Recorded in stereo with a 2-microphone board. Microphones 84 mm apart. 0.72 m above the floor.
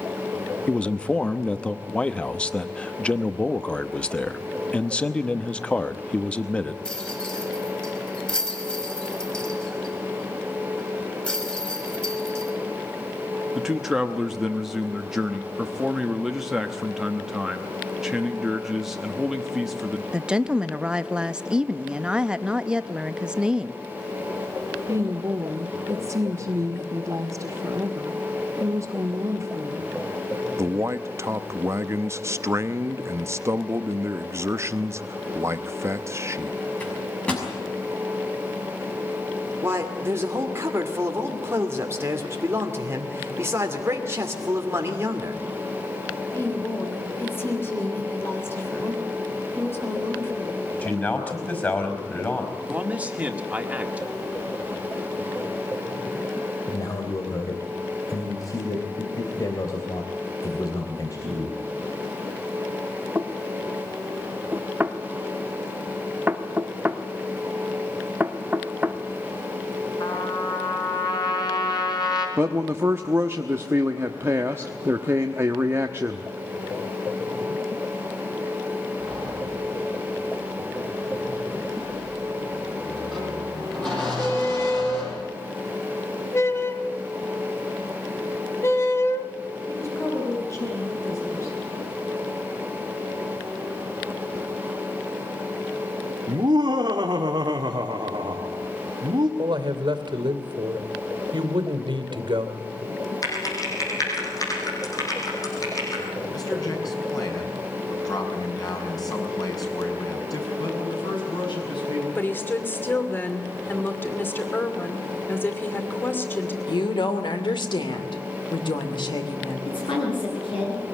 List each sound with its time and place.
0.7 s a man speaking: 15° left (ahead or behind), 0.8 m
6.8 s a rattle: 15° left (ahead or behind), 3.5 m
13.6 s a man speaking: 5° right (ahead or behind), 0.9 m
20.1 s a woman speaking: 10° right (ahead or behind), 0.6 m
24.9 s a woman speaking: 35° right (ahead or behind), 1.4 m
30.6 s a man speaking: 35° right (ahead or behind), 0.7 m
36.8 s a microwave: 15° left (ahead or behind), 6 m
39.6 s a man speaking: 30° right (ahead or behind), 2.5 m
46.3 s a woman speaking: 30° left (ahead or behind), 3.5 m
50.8 s a man speaking: 20° left (ahead or behind), 4.5 m
52.6 s a man speaking: 15° right (ahead or behind), 1.8 m
56.7 s a man speaking: 45° left (ahead or behind), 3 m
63.1 s knocking: 20° right (ahead or behind), 1.1 m
70.0 s a trumpet: 55° left (ahead or behind), 3.5 m
72.4 s a man speaking: 30° right (ahead or behind), 0.9 m
79.0 s a sliding door: 10° left (ahead or behind), 7 m
84.2 s a squeak: 35° left (ahead or behind), 0.9 m
89.7 s a woman speaking: 35° left (ahead or behind), 9 m
96.3 s laughter: 60° right (ahead or behind), 1.8 m
99.4 s a man speaking: 70° right (ahead or behind), 2 m
103.2 s typing on a keyboard: 45° left (ahead or behind), 5 m
106.3 s a man speaking: 50° left (ahead or behind), 5 m
110.6 s a man speaking: 65° left (ahead or behind), 8 m
112.2 s a woman speaking: 25° left (ahead or behind), 2 m
116.7 s a woman speaking: 70° left (ahead or behind), 2.5 m
119.7 s a woman speaking: 85° left, 9.5 m